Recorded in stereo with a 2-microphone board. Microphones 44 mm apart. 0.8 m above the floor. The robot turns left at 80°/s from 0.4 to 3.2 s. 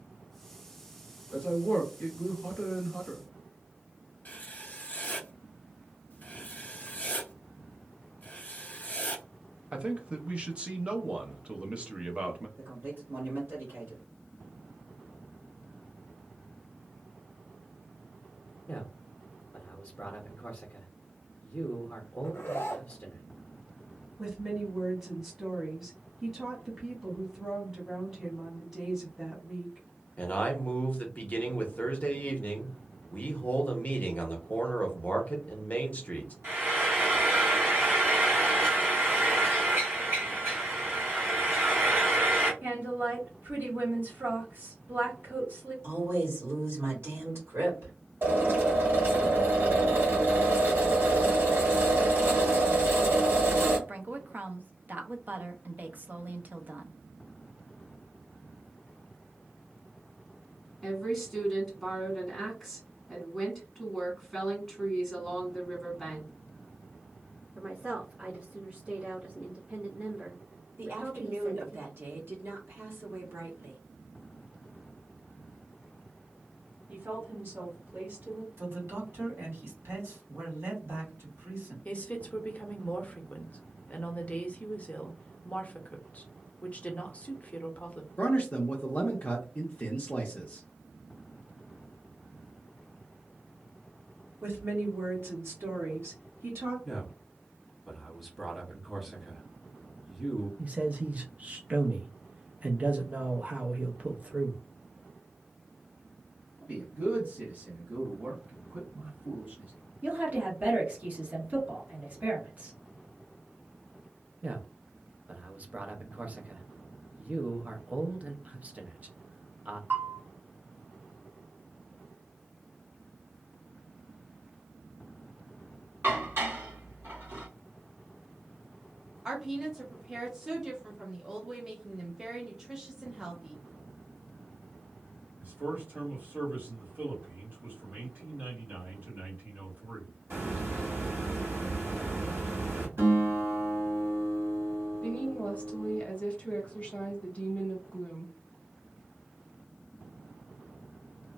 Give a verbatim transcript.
As I worked, it grew hotter and hotter. I think that we should see no one till the mystery about the complete monument dedicated. No, but I was brought up in Corsica. You are old and obstinate. With many words and stories, he taught the people who thronged around him on the days of that week. And I move that beginning with Thursday evening, we hold a meeting on the corner of Market and Main Streets. Candlelight, pretty women's frocks, black coat slips. Always lose my damned grip. Sprinkle with crumbs, dot with butter, and bake slowly until done. Every student borrowed an axe and went to work felling trees along the river bank. For myself, I'd have sooner stayed out as an independent member. The but afternoon of that day did not pass away brightly. He felt himself placed in it. So the doctor and his pets were led back to prison. His fits were becoming more frequent, and on the days he was ill, Marfa cooked, which did not suit Fyodor Pavlovich. Garnish them with a lemon cut in thin slices. With many words and stories, he taught... No, but I was brought up in Corsica. You... He says he's stony and doesn't know how he'll pull through. I'll be a good citizen and go to work and quit my foolishness. You'll have to have better excuses than football and experiments. No, but I was brought up in Corsica. You are old and obstinate. Uh, Our peanuts are prepared so different from the old way, making them very nutritious and healthy. His first term of service in the Philippines was from eighteen ninety-nine to nineteen oh three. Singing lustily as if to exorcise the demon of gloom.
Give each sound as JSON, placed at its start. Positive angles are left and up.
{"t": 1.3, "sound": "a man speaking", "azimuth_deg": 165, "distance_m": 1.2}
{"t": 4.2, "sound": "writing", "side_deg": 35, "distance_m": 0.6}
{"t": 9.7, "sound": "a man speaking", "side_deg": -30, "distance_m": 0.6}
{"t": 12.6, "sound": "a man speaking", "side_deg": -65, "distance_m": 1.6}
{"t": 18.7, "sound": "a man speaking", "side_deg": 35, "distance_m": 0.7}
{"t": 22.2, "sound": "a zipper", "side_deg": 65, "distance_m": 0.6}
{"t": 24.2, "sound": "a woman speaking", "side_deg": -20, "distance_m": 1.1}
{"t": 30.2, "sound": "a man speaking", "side_deg": 35, "distance_m": 0.7}
{"t": 36.4, "sound": "frying", "side_deg": -75, "distance_m": 1.6}
{"t": 42.6, "sound": "a woman speaking", "side_deg": -50, "distance_m": 1.9}
{"t": 45.8, "sound": "a woman speaking", "side_deg": -75, "distance_m": 1.9}
{"t": 48.2, "sound": "a drill", "side_deg": -70, "distance_m": 1.6}
{"t": 53.9, "sound": "a woman speaking", "side_deg": -45, "distance_m": 0.5}
{"t": 60.8, "sound": "a woman speaking", "side_deg": 0, "distance_m": 1.2}
{"t": 67.5, "sound": "a woman speaking", "side_deg": -30, "distance_m": 1.4}
{"t": 70.8, "sound": "a woman speaking", "side_deg": -65, "distance_m": 1.4}
{"t": 76.9, "sound": "a woman speaking", "side_deg": -50, "distance_m": 1.5}
{"t": 78.6, "sound": "a man speaking", "side_deg": -75, "distance_m": 2.0}
{"t": 81.8, "sound": "a woman speaking", "side_deg": 35, "distance_m": 0.7}
{"t": 88.2, "sound": "a man speaking", "side_deg": 25, "distance_m": 0.6}
{"t": 94.4, "sound": "a woman speaking", "side_deg": -70, "distance_m": 1.4}
{"t": 96.8, "sound": "a man speaking", "side_deg": -5, "distance_m": 0.9}
{"t": 100.6, "sound": "a man speaking", "side_deg": -35, "distance_m": 0.5}
{"t": 106.6, "sound": "a man speaking", "side_deg": -35, "distance_m": 1.5}
{"t": 110.0, "sound": "a woman speaking", "side_deg": -45, "distance_m": 1.8}
{"t": 114.4, "sound": "a man speaking", "side_deg": -35, "distance_m": 0.6}
{"t": 119.9, "sound": "a bell", "side_deg": -50, "distance_m": 0.9}
{"t": 126.0, "sound": "dishes clattering", "side_deg": -65, "distance_m": 1.5}
{"t": 129.2, "sound": "a woman speaking", "side_deg": -15, "distance_m": 0.7}
{"t": 135.4, "sound": "a man speaking", "side_deg": -45, "distance_m": 2.0}
{"t": 140.3, "sound": "a hiss", "side_deg": -75, "distance_m": 1.6}
{"t": 143.0, "sound": "a guitar", "side_deg": -75, "distance_m": 1.8}
{"t": 145.0, "sound": "a woman speaking", "side_deg": 30, "distance_m": 0.9}